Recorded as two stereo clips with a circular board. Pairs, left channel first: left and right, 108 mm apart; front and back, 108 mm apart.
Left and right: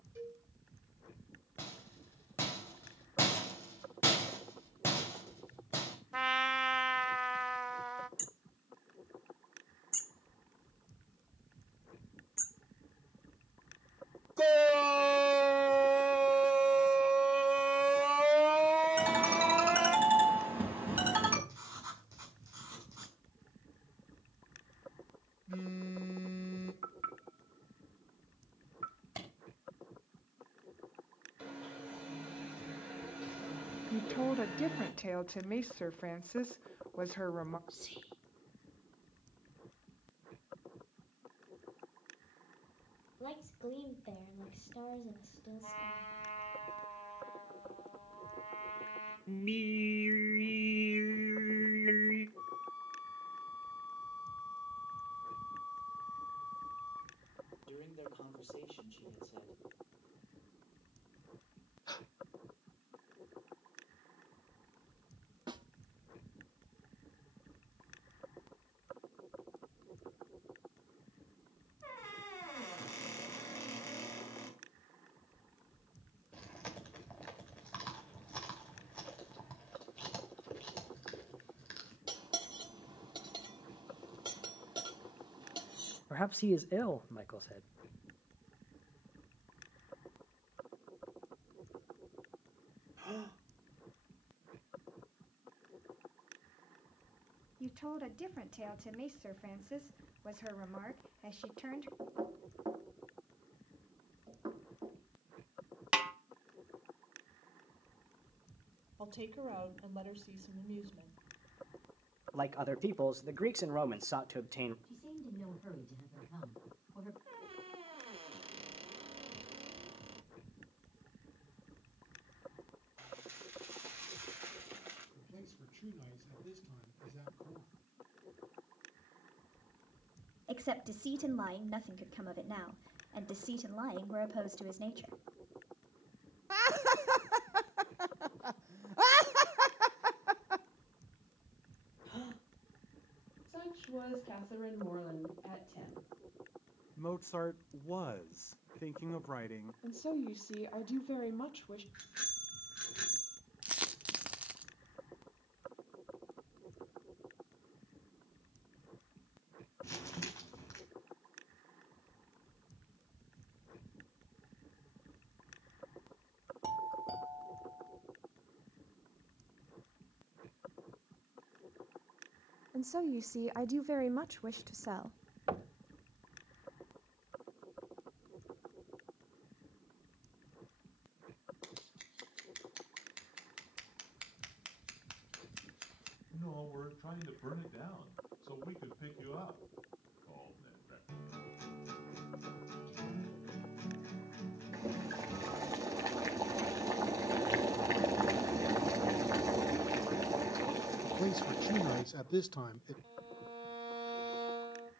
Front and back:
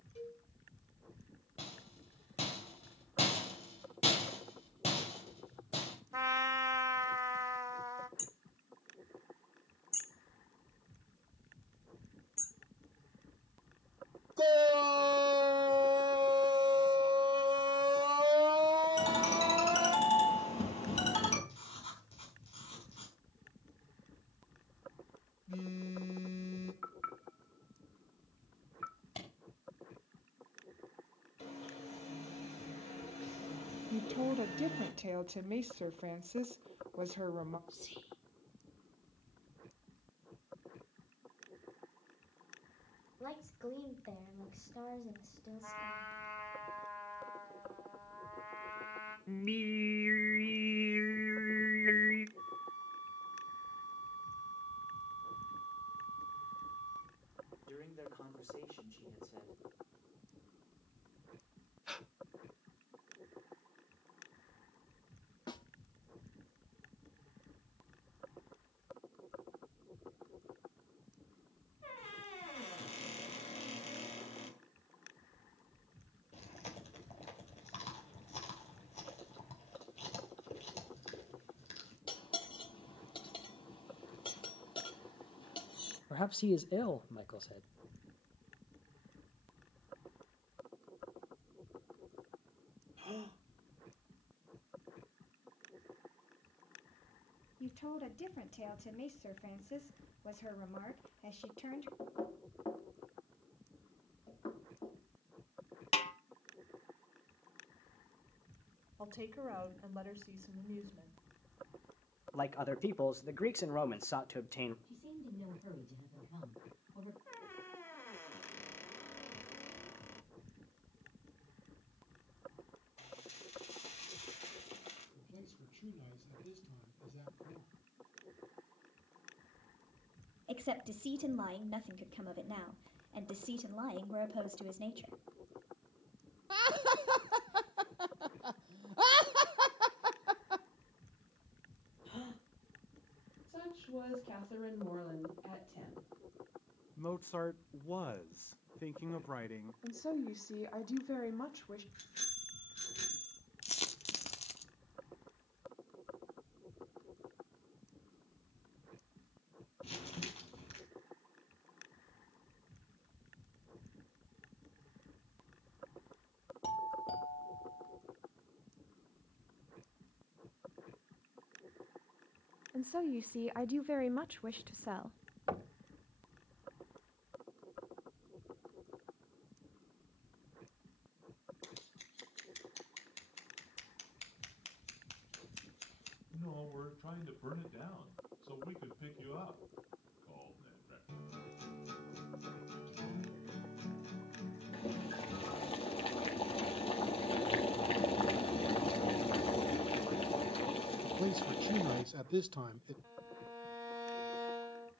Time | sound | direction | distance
0.1 | a cowbell | 20° right | 9 m
1.6 | a rattle | 20° left | 5.5 m
6.1 | a trumpet | 170° right | 0.6 m
8.2 | hammering | 5° left | 1.6 m
14.4 | a shout | 165° right | 0.9 m
19.0 | a ringtone | 20° right | 5.5 m
21.5 | writing | 25° right | 6.5 m
25.5 | a phone buzzing | 15° right | 7 m
26.8 | knocking | 70° right | 2 m
29.2 | a clap | 25° right | 6 m
31.4 | an alarm | 10° right | 5 m
33.9 | a woman speaking | 165° left | 1.1 m
37.7 | whispering | straight ahead | 7 m
43.2 | a woman speaking | 65° left | 5.5 m
45.6 | a trumpet | 75° left | 4 m
49.3 | singing | 75° left | 0.7 m
52.4 | a flute | 25° left | 5 m
57.7 | a man speaking | 65° left | 3.5 m
61.9 | breathing | 95° left | 0.6 m
65.5 | a snare drum | 45° right | 0.8 m
71.8 | a squeak | 25° left | 4.5 m
76.3 | chewing | 10° left | 4 m
82.1 | cutlery clinking | 40° right | 1.5 m
86.1 | a man speaking | 20° left | 0.6 m
93.0 | a gasp | 150° right | 1.5 m
97.6 | a woman speaking | 10° right | 1.7 m
102.0 | knocking | 40° right | 2.0 m
105.9 | a snare drum | 10° right | 2 m
109.0 | a woman speaking | 115° right | 2.5 m
112.3 | a man speaking | 50° right | 0.9 m
114.8 | a woman speaking | 10° left | 9.5 m
117.3 | a squeak | 70° right | 0.7 m
123.0 | dishes clattering | 20° right | 4 m
125.2 | a man speaking | 30° right | 8.5 m
130.5 | a woman speaking | 140° right | 1.5 m
136.5 | laughter | 150° right | 0.7 m
142.1 | a gasp | 35° left | 4 m
143.5 | a woman speaking | 25° left | 5.5 m
147.0 | a man speaking | 50° left | 0.6 m
149.8 | a woman speaking | 60° left | 1.9 m
151.9 | a bicycle bell | 10° right | 7.5 m
153.6 | a dropped coin | 10° right | 1.0 m
159.8 | crumpling | 25° left | 4 m
166.6 | a doorbell | 30° right | 3.5 m
172.7 | a woman speaking | 115° right | 0.6 m
175.5 | knocking | 130° right | 0.7 m
181.6 | scissors | 10° right | 2 m
186.3 | a man speaking | 35° left | 7 m
191.1 | a guitar | 20° left | 5 m
194.7 | boiling | 30° right | 1.9 m
201.0 | a man speaking | 140° left | 0.6 m
203.0 | a violin | 120° right | 1.9 m